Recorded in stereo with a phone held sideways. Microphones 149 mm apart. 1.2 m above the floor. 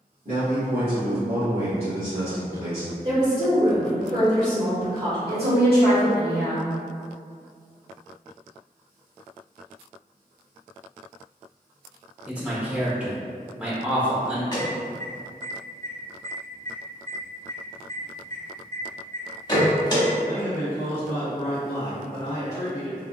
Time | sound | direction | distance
0.2 | a man speaking | 70° right (ahead or behind) | 1.4 m
3.0 | a woman speaking | 40° right (ahead or behind) | 0.9 m
5.3 | a woman speaking | 80° right | 1.6 m
12.3 | a man speaking | 5° right (ahead or behind) | 0.7 m
14.5 | an alarm | 30° left (ahead or behind) | 1.1 m
20.1 | a man speaking | 45° left (ahead or behind) | 0.7 m